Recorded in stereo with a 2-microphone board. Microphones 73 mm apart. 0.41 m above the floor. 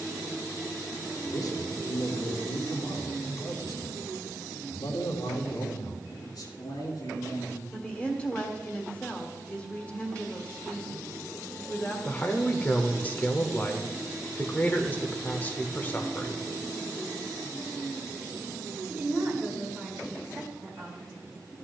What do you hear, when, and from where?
1.3 s a man speaking: 70° left (ahead or behind), 3.5 m
6.1 s a man speaking: 65° left (ahead or behind), 5.5 m
7.7 s a woman speaking: 15° left (ahead or behind), 1.5 m
12.1 s a man speaking: 25° left (ahead or behind), 1.0 m
18.9 s a woman speaking: 10° right (ahead or behind), 4.5 m